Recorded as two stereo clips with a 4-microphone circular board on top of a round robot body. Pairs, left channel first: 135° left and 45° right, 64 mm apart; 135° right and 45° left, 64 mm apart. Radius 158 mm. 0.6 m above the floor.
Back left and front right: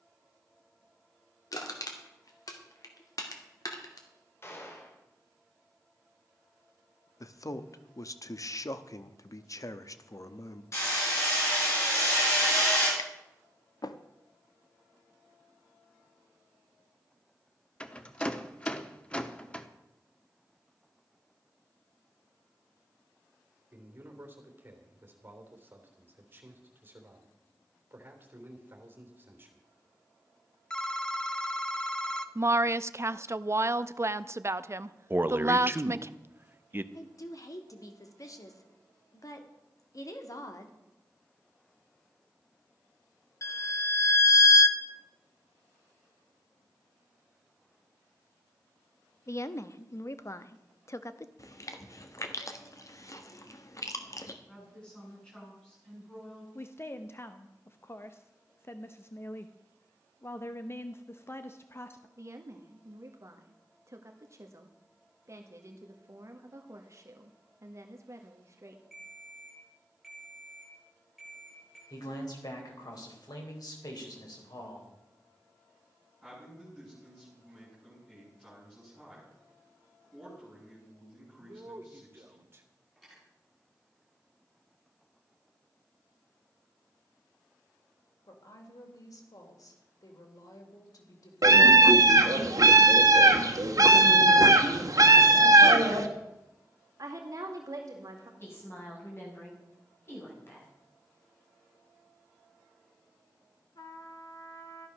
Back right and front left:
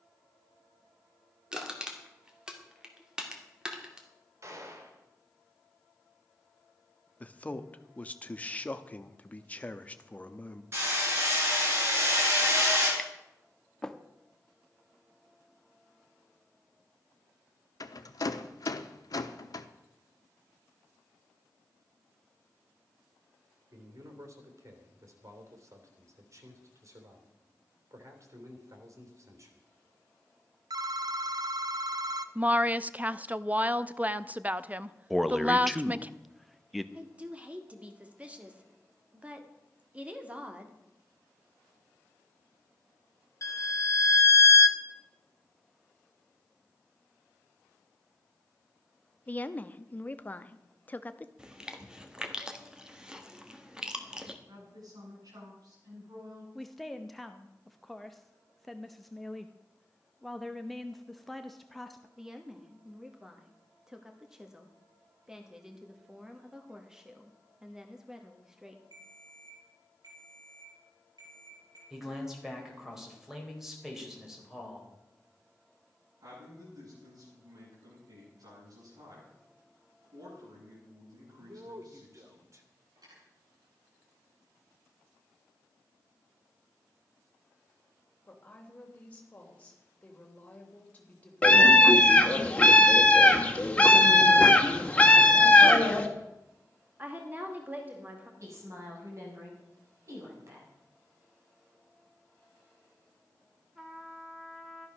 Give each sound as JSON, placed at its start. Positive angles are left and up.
{"t": 1.5, "sound": "crushing", "azimuth_deg": 125, "distance_m": 2.5}
{"t": 4.4, "sound": "a gunshot", "azimuth_deg": 85, "distance_m": 2.0}
{"t": 7.2, "sound": "a man speaking", "azimuth_deg": 160, "distance_m": 1.1}
{"t": 10.7, "sound": "hammering", "azimuth_deg": 95, "distance_m": 7.5}
{"t": 13.0, "sound": "tapping", "azimuth_deg": 145, "distance_m": 0.9}
{"t": 17.8, "sound": "a rattle", "azimuth_deg": -150, "distance_m": 1.0}
{"t": 23.7, "sound": "a man speaking", "azimuth_deg": 15, "distance_m": 3.5}
{"t": 30.7, "sound": "a phone ringing", "azimuth_deg": 60, "distance_m": 0.6}
{"t": 32.4, "sound": "a woman speaking", "azimuth_deg": -10, "distance_m": 0.7}
{"t": 35.1, "sound": "a man speaking", "azimuth_deg": -40, "distance_m": 1.1}
{"t": 36.9, "sound": "a woman speaking", "azimuth_deg": 115, "distance_m": 2.0}
{"t": 43.4, "sound": "a violin", "azimuth_deg": -175, "distance_m": 0.9}
{"t": 49.3, "sound": "a woman speaking", "azimuth_deg": 170, "distance_m": 1.0}
{"t": 51.4, "sound": "chewing", "azimuth_deg": 120, "distance_m": 1.6}
{"t": 54.5, "sound": "a woman speaking", "azimuth_deg": 60, "distance_m": 7.0}
{"t": 56.5, "sound": "a woman speaking", "azimuth_deg": 140, "distance_m": 1.0}
{"t": 62.2, "sound": "a woman speaking", "azimuth_deg": -30, "distance_m": 1.6}
{"t": 68.9, "sound": "a ringtone", "azimuth_deg": 50, "distance_m": 8.5}
{"t": 71.9, "sound": "a man speaking", "azimuth_deg": 130, "distance_m": 4.0}
{"t": 76.2, "sound": "a man speaking", "azimuth_deg": 55, "distance_m": 8.0}
{"t": 81.4, "sound": "a man speaking", "azimuth_deg": 10, "distance_m": 2.0}
{"t": 83.0, "sound": "cutlery clinking", "azimuth_deg": 50, "distance_m": 8.0}
{"t": 88.3, "sound": "a woman speaking", "azimuth_deg": 160, "distance_m": 3.0}
{"t": 91.4, "sound": "a scream", "azimuth_deg": -65, "distance_m": 2.5}
{"t": 97.0, "sound": "a woman speaking", "azimuth_deg": -10, "distance_m": 2.0}
{"t": 98.4, "sound": "a woman speaking", "azimuth_deg": 85, "distance_m": 7.0}
{"t": 103.8, "sound": "a trumpet", "azimuth_deg": 125, "distance_m": 2.5}